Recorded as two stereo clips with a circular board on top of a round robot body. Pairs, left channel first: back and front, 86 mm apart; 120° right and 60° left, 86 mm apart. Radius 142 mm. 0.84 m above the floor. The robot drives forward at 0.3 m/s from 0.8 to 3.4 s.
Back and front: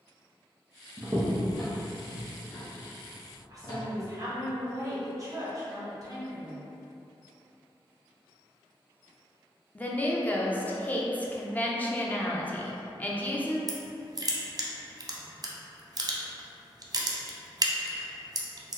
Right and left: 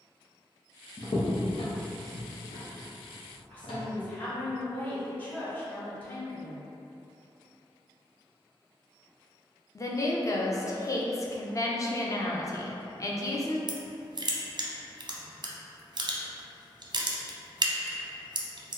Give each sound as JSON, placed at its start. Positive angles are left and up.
{"t": 1.0, "sound": "a crack", "azimuth_deg": -70, "distance_m": 0.5}
{"t": 3.5, "sound": "a woman speaking", "azimuth_deg": -50, "distance_m": 1.3}
{"t": 9.8, "sound": "a woman speaking", "azimuth_deg": -120, "distance_m": 0.6}
{"t": 13.7, "sound": "crushing", "azimuth_deg": 35, "distance_m": 0.6}